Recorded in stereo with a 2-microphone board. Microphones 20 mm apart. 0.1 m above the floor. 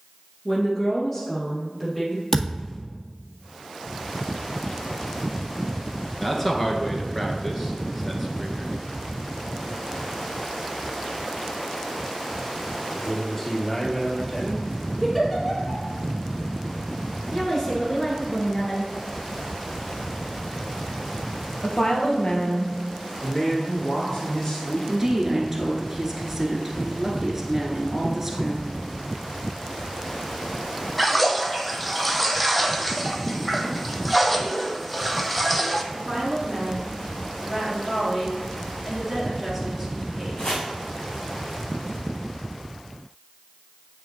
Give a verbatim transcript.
When the girl was gone, the big... That's a hard way to practice sense of rigor. Would you see nine out of ten? Yo le sé lo de la comunidad. A vile man. A man who walks in his sleep. Indeed, I am told that he is considered to be the luckiest man in all this ground.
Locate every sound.
0.5 s a woman speaking: 30° left (ahead or behind), 1.2 m; by 2.2 s 5° right (ahead or behind), 2.0 m
2.3 s a thud: 30° left (ahead or behind), 1.7 m
6.2 s a man speaking: 15° left (ahead or behind), 1.1 m
13.0 s a man speaking: 20° left (ahead or behind), 2.0 m
15.0 s a giggle: 5° right (ahead or behind), 2.5 m
17.3 s a woman speaking: 25° left (ahead or behind), 1.5 m
21.6 s a woman speaking: 45° left (ahead or behind), 1.5 m
23.2 s a man speaking: 20° left (ahead or behind), 1.8 m
24.9 s a woman speaking: 10° right (ahead or behind), 1.2 m
31.0 s a splash: 5° left (ahead or behind), 0.6 m
35.9 s a woman speaking: 5° left (ahead or behind), 1.7 m
40.4 s chopping: 35° left (ahead or behind), 1.4 m